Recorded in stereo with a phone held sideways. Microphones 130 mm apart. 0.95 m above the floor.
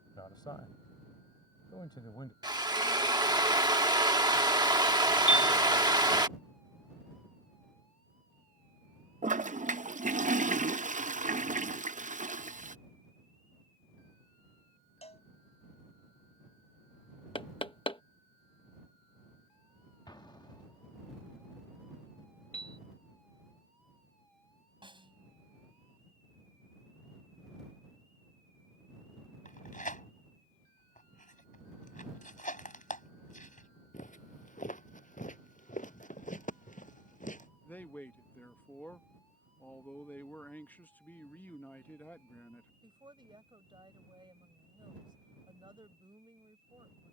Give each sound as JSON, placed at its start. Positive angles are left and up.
{"t": 0.2, "sound": "a man speaking", "side_deg": 35}
{"t": 2.4, "sound": "a drill", "side_deg": -30}
{"t": 5.3, "sound": "a piano", "side_deg": -60}
{"t": 9.2, "sound": "a toilet flushing", "side_deg": -75}
{"t": 15.0, "sound": "a cowbell", "side_deg": 55}
{"t": 17.4, "sound": "knocking", "side_deg": 40}
{"t": 20.1, "sound": "an explosion", "side_deg": 35}
{"t": 22.5, "sound": "a piano", "side_deg": 60}
{"t": 24.8, "sound": "a snare drum", "side_deg": -40}
{"t": 29.4, "sound": "tearing paper", "side_deg": 85}
{"t": 33.9, "sound": "footsteps", "side_deg": 75}
{"t": 37.6, "sound": "a man speaking", "side_deg": 15}
{"t": 42.8, "sound": "a woman speaking", "side_deg": -40}